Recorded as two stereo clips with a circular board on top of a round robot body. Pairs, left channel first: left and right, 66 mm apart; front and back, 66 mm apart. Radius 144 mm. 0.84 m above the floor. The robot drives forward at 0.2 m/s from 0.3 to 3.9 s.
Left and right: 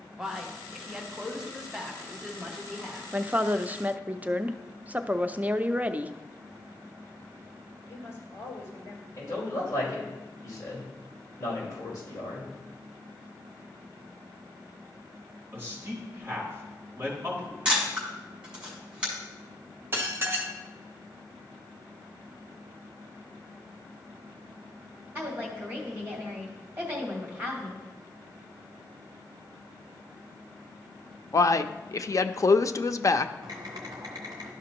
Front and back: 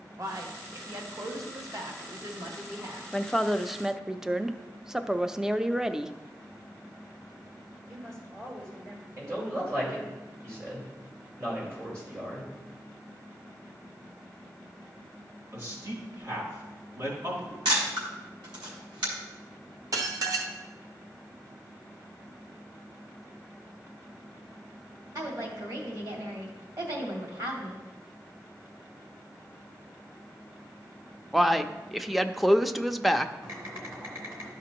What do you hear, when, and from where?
0.2 s a man speaking: 170° right, 1.3 m; by 3.0 s 175° right, 1.8 m
3.1 s a woman speaking: 60° right, 0.5 m; by 6.2 s 110° right, 0.5 m
7.9 s a woman speaking: 145° left, 3 m
9.2 s a man speaking: 130° left, 4 m
15.5 s a man speaking: 150° right, 3 m
17.6 s a camera shutter: 165° right, 2 m
19.9 s dishes clattering: 145° right, 0.8 m
25.1 s a woman speaking: 155° right, 2.5 m
31.3 s a man speaking: 90° left, 0.6 m
33.4 s typing on a keyboard: 125° right, 0.7 m